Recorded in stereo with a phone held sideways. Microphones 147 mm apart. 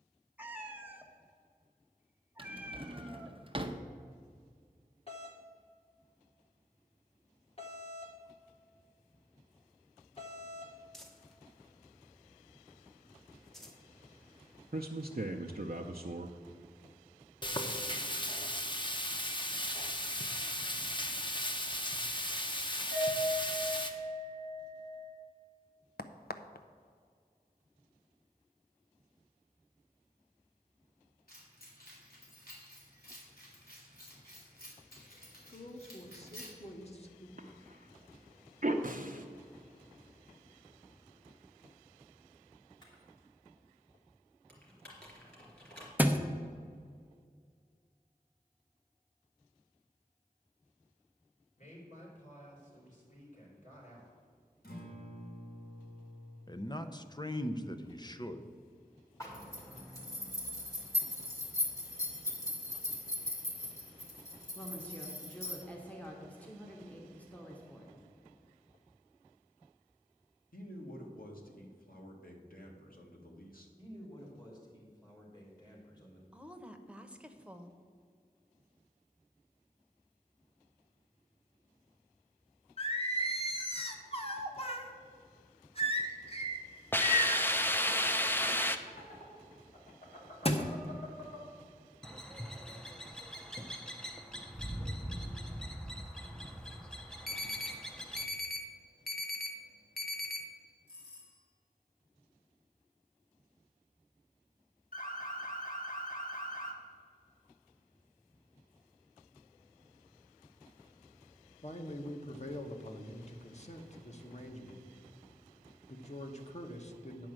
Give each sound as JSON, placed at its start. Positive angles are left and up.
{"t": 0.4, "sound": "a cat meowing", "side_deg": -10, "distance_m": 0.9}
{"t": 2.4, "sound": "a drawer", "side_deg": -35, "distance_m": 0.6}
{"t": 5.1, "sound": "a doorbell", "side_deg": 40, "distance_m": 1.1}
{"t": 10.9, "sound": "crumpling", "side_deg": 0, "distance_m": 1.0}
{"t": 14.7, "sound": "a man speaking", "side_deg": -75, "distance_m": 0.5}
{"t": 17.4, "sound": "frying", "side_deg": 30, "distance_m": 0.8}
{"t": 22.9, "sound": "a bell", "side_deg": 85, "distance_m": 3.5}
{"t": 26.0, "sound": "a crack", "side_deg": 80, "distance_m": 0.5}
{"t": 31.3, "sound": "keys jangling", "side_deg": 75, "distance_m": 3.5}
{"t": 35.5, "sound": "a woman speaking", "side_deg": 45, "distance_m": 1.2}
{"t": 37.4, "sound": "a cough", "side_deg": -60, "distance_m": 0.6}
{"t": 38.8, "sound": "a snare drum", "side_deg": -60, "distance_m": 0.8}
{"t": 42.8, "sound": "a camera shutter", "side_deg": 25, "distance_m": 2.0}
{"t": 44.5, "sound": "typing on a keyboard", "side_deg": 10, "distance_m": 3.0}
{"t": 46.0, "sound": "a thud", "side_deg": -10, "distance_m": 0.6}
{"t": 51.6, "sound": "a woman speaking", "side_deg": 55, "distance_m": 4.0}
{"t": 54.6, "sound": "a guitar", "side_deg": 75, "distance_m": 2.5}
{"t": 56.5, "sound": "a man speaking", "side_deg": 25, "distance_m": 0.6}
{"t": 59.2, "sound": "a zipper", "side_deg": 20, "distance_m": 2.0}
{"t": 64.5, "sound": "a woman speaking", "side_deg": 10, "distance_m": 1.4}
{"t": 70.5, "sound": "a man speaking", "side_deg": 70, "distance_m": 1.7}
{"t": 73.8, "sound": "a man speaking", "side_deg": 25, "distance_m": 3.0}
{"t": 76.3, "sound": "a woman speaking", "side_deg": -5, "distance_m": 0.8}
{"t": 82.8, "sound": "singing", "side_deg": 40, "distance_m": 1.0}
{"t": 86.9, "sound": "a hiss", "side_deg": 15, "distance_m": 0.5}
{"t": 88.9, "sound": "laughter", "side_deg": 60, "distance_m": 3.0}
{"t": 90.5, "sound": "a thud", "side_deg": 40, "distance_m": 0.9}
{"t": 92.0, "sound": "a bird", "side_deg": 5, "distance_m": 0.8}
{"t": 97.3, "sound": "an alarm", "side_deg": 80, "distance_m": 1.1}
{"t": 100.9, "sound": "a doorbell", "side_deg": 65, "distance_m": 4.0}
{"t": 104.9, "sound": "an alarm", "side_deg": 60, "distance_m": 1.3}
{"t": 111.6, "sound": "a man speaking", "side_deg": 45, "distance_m": 1.0}